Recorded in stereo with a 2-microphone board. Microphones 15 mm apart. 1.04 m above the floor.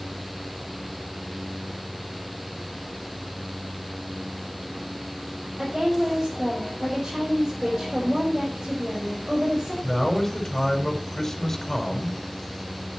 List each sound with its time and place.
5.6 s a woman speaking: 50° right (ahead or behind), 5.5 m
9.8 s a man speaking: 30° left (ahead or behind), 4.5 m